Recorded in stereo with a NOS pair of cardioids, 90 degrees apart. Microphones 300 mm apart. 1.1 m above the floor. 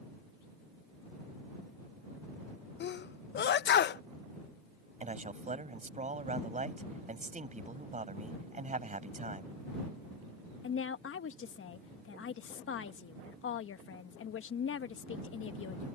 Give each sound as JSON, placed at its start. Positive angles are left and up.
{"t": 2.8, "sound": "a sneeze", "azimuth_deg": 35}
{"t": 5.0, "sound": "a man speaking", "azimuth_deg": -25}
{"t": 10.6, "sound": "a woman speaking", "azimuth_deg": 45}